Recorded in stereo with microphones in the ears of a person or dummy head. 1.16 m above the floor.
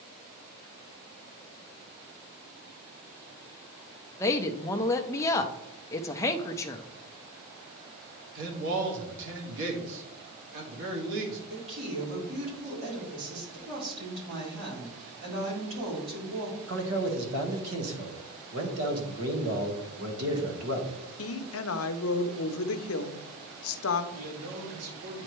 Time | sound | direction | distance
4.2 | a woman speaking | 15° left (ahead or behind) | 0.5 m
8.3 | a man speaking | 70° right (ahead or behind) | 1.9 m
11.5 | a woman speaking | 70° right (ahead or behind) | 3.5 m
16.7 | a man speaking | 70° right (ahead or behind) | 1.6 m
21.2 | a woman speaking | 75° left (ahead or behind) | 0.7 m
24.1 | a man speaking | 80° right | 2.5 m